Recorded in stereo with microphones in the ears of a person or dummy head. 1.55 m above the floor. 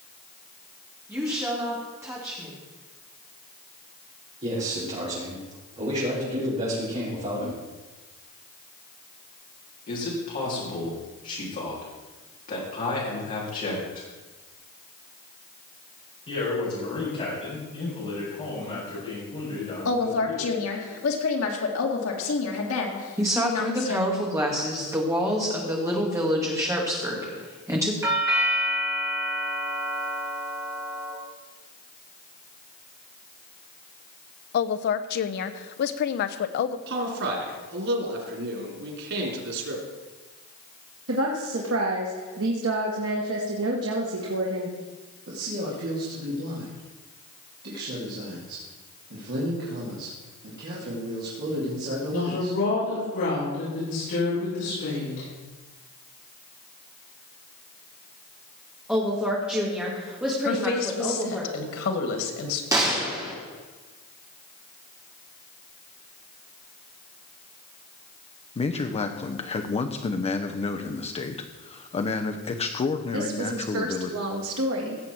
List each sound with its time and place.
1.1 s a woman speaking: 15° right (ahead or behind), 3 m
4.4 s a man speaking: 35° right (ahead or behind), 5 m
9.9 s a man speaking: 45° left (ahead or behind), 4 m
16.3 s a man speaking: 35° left (ahead or behind), 6 m
19.9 s a woman speaking: 85° left, 2 m
23.2 s a woman speaking: 15° right (ahead or behind), 2 m
28.0 s a doorbell: 10° right (ahead or behind), 2.0 m
34.5 s a woman speaking: 60° left (ahead or behind), 0.7 m
36.9 s a man speaking: 70° right (ahead or behind), 3.5 m
41.1 s a woman speaking: 80° right, 1.8 m
45.3 s a man speaking: 55° right (ahead or behind), 2.5 m
52.1 s a woman speaking: 60° left (ahead or behind), 7 m
58.9 s a woman speaking: 5° right (ahead or behind), 1.8 m
60.5 s a woman speaking: 75° left (ahead or behind), 2.5 m
62.7 s a gunshot: 15° right (ahead or behind), 2 m
68.5 s a man speaking: 35° left (ahead or behind), 1.0 m
73.1 s a woman speaking: 75° right (ahead or behind), 2.5 m